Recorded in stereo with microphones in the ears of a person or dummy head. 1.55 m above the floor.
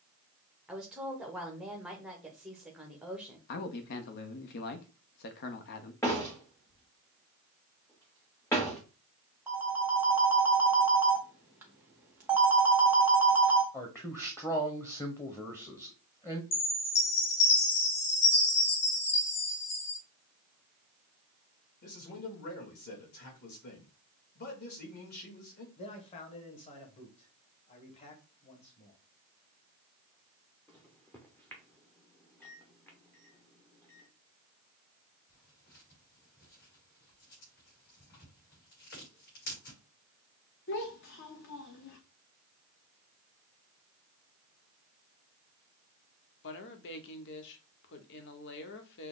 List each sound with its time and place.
0.7 s a woman speaking: 5° right (ahead or behind), 0.6 m
3.5 s a man speaking: 60° left (ahead or behind), 0.9 m
6.0 s a door slam: 20° left (ahead or behind), 1.0 m
9.5 s a phone ringing: 5° right (ahead or behind), 0.9 m
13.7 s a man speaking: 5° left (ahead or behind), 0.7 m
16.5 s a chime: 50° left (ahead or behind), 2 m
21.8 s a man speaking: 45° left (ahead or behind), 1.9 m
25.8 s a man speaking: 25° left (ahead or behind), 1.1 m
30.7 s a microwave: 5° left (ahead or behind), 0.5 m
35.3 s tearing paper: 55° left (ahead or behind), 3.5 m
40.7 s a child speaking: 50° left (ahead or behind), 1.1 m
46.4 s a woman speaking: 65° left (ahead or behind), 1.0 m